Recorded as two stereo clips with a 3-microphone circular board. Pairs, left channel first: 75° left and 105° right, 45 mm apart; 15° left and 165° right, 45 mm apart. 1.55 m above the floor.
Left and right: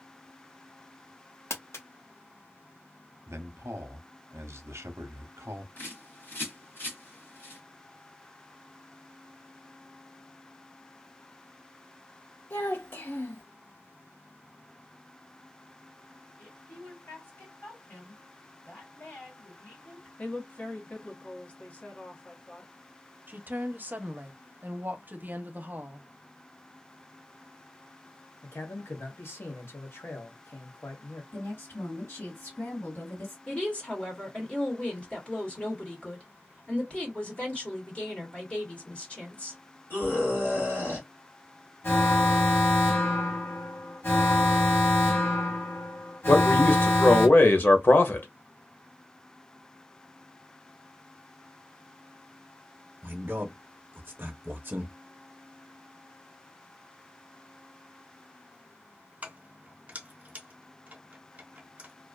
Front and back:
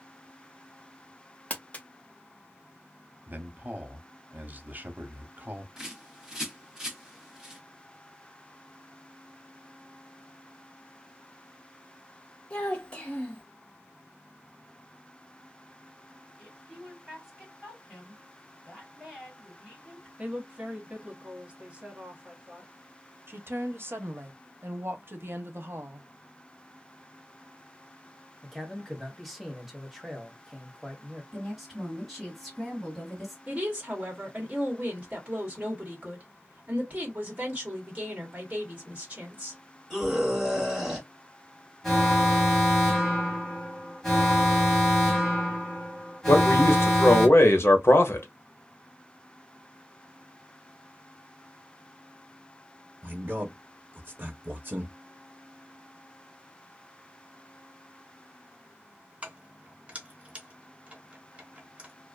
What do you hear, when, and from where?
1.5 s crumpling: 75° left, 0.5 m
3.3 s a man speaking: 115° right, 0.6 m
5.8 s a bird: 115° left, 1.1 m
12.5 s a child speaking: 75° left, 1.0 m
16.4 s a woman speaking: 110° left, 1.7 m
20.2 s a woman speaking: 130° left, 0.9 m
23.3 s a woman speaking: 145° right, 0.6 m
28.4 s a man speaking: 105° left, 0.9 m
31.3 s a woman speaking: 105° left, 1.9 m
33.5 s a woman speaking: 135° left, 1.2 m
39.9 s a scream: 115° left, 1.5 m
41.8 s an alarm: 95° left, 1.0 m
46.3 s a man speaking: 35° left, 0.7 m
53.0 s a man speaking: 135° right, 0.6 m
59.2 s keys jangling: 130° right, 0.7 m